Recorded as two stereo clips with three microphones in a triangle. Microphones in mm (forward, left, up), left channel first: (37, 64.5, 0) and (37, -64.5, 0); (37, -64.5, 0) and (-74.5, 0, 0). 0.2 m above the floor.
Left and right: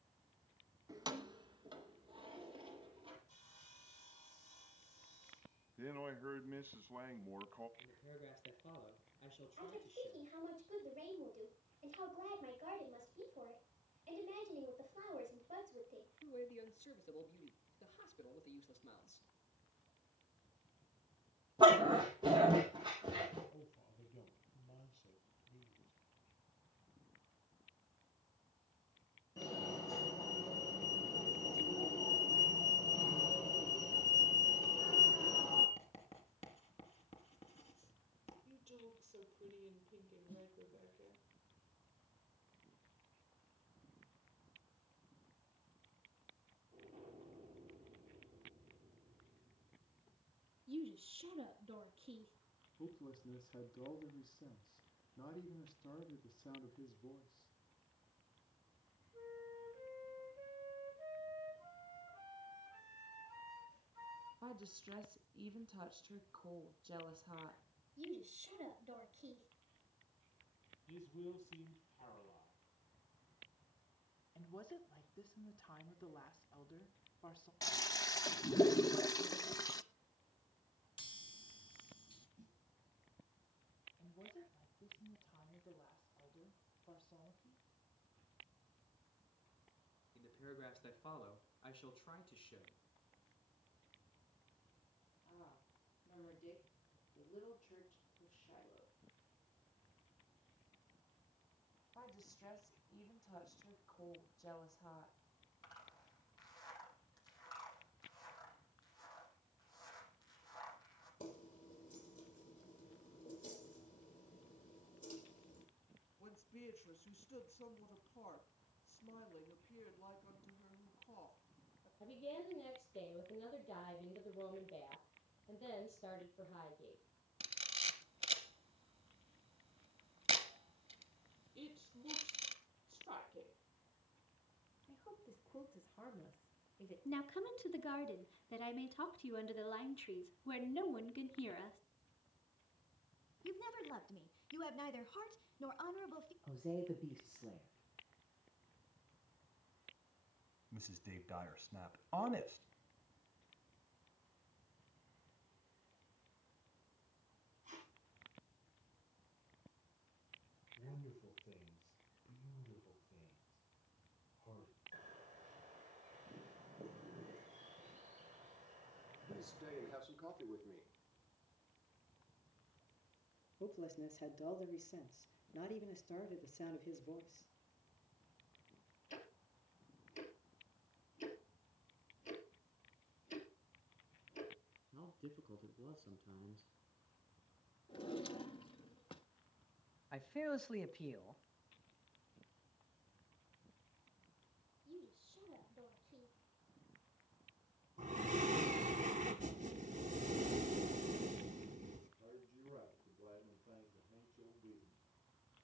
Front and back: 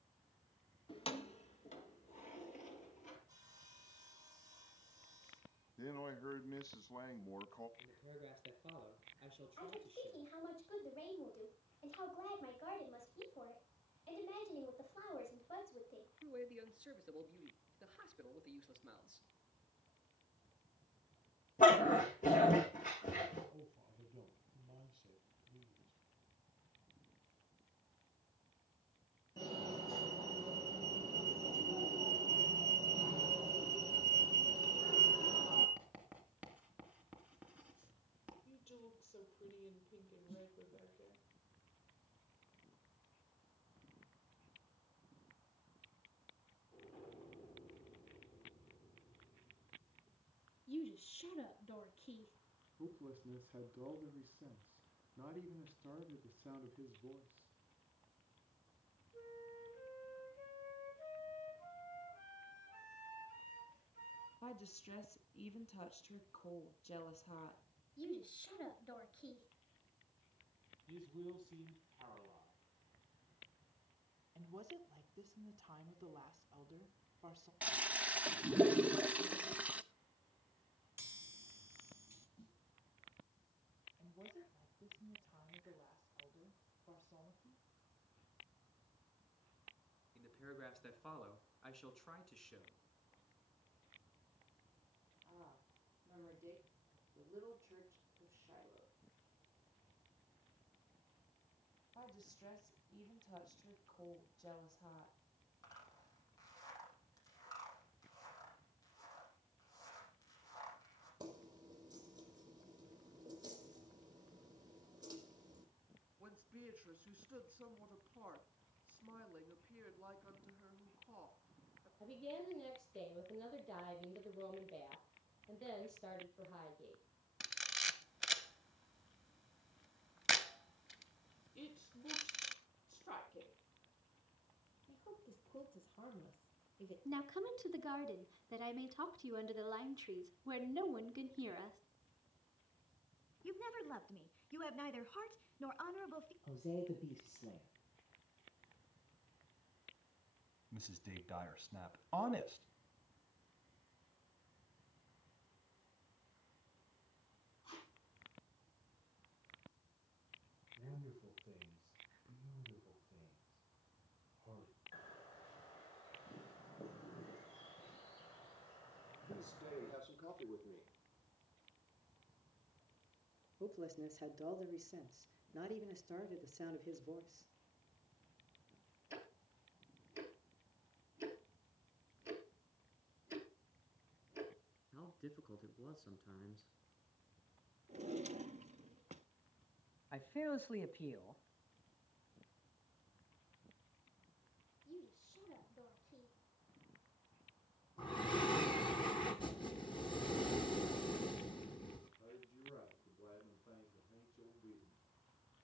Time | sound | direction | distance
0.9 | keys jangling | 45° right | 1.3 m
3.3 | sawing | 90° left | 8.5 m
5.8 | a man speaking | 35° right | 1.0 m
7.8 | a man speaking | 110° left | 5.5 m
9.6 | a woman speaking | 70° right | 10 m
16.2 | a man speaking | 70° left | 3 m
21.6 | a dog barking | 35° right | 5.5 m
23.5 | a man speaking | 105° left | 4 m
29.4 | a fire alarm | 30° left | 6 m
35.8 | writing | 75° left | 3.5 m
38.5 | a woman speaking | 65° right | 6.5 m
40.3 | a snare drum | 15° left | 5.5 m
46.7 | an explosion | 65° right | 5 m
50.7 | a woman speaking | 55° right | 2.5 m
52.8 | a man speaking | 85° left | 1.9 m
59.1 | a flute | 30° right | 6.5 m
64.4 | a woman speaking | 50° right | 2.0 m
68.0 | a woman speaking | 80° right | 3.5 m
70.9 | a man speaking | 100° left | 7.5 m
74.3 | a woman speaking | 110° left | 1.6 m
77.6 | a toilet flushing | 85° left | 0.6 m
81.0 | a chime | 90° left | 1.7 m
82.4 | a snare drum | 80° right | 4.5 m
84.0 | a woman speaking | 45° left | 6.5 m
90.2 | a man speaking | 55° left | 2.5 m
95.2 | a woman speaking | 85° left | 5.5 m
102.0 | a woman speaking | 30° left | 7 m
105.6 | a zipper | 35° left | 5 m
111.2 | keys jangling | 95° left | 5 m
116.2 | a woman speaking | 75° left | 3 m
122.0 | a woman speaking | 55° left | 5 m
127.4 | a camera shutter | 120° right | 1.2 m
131.6 | a woman speaking | 45° right | 5 m
134.9 | a woman speaking | 15° left | 4.5 m
137.1 | a woman speaking | 100° left | 1.9 m
143.4 | a woman speaking | 45° left | 1.6 m
146.4 | a man speaking | 10° right | 3 m
150.7 | a man speaking | 145° right | 1.4 m
157.6 | tape being pulled | 75° right | 9.5 m
160.8 | a man speaking | 95° left | 4.5 m
164.9 | a bird | 70° right | 6.5 m
169.3 | a man speaking | 5° right | 7 m
173.6 | a man speaking | 90° left | 3 m
179.1 | ticking | 85° left | 3 m
184.9 | a man speaking | 110° right | 2.0 m
187.9 | a drawer | 130° left | 0.6 m
190.1 | a man speaking | 15° left | 1.0 m
194.8 | a woman speaking | 45° right | 9 m
198.0 | breathing | 80° right | 1.8 m
202.2 | a man speaking | 75° right | 9.5 m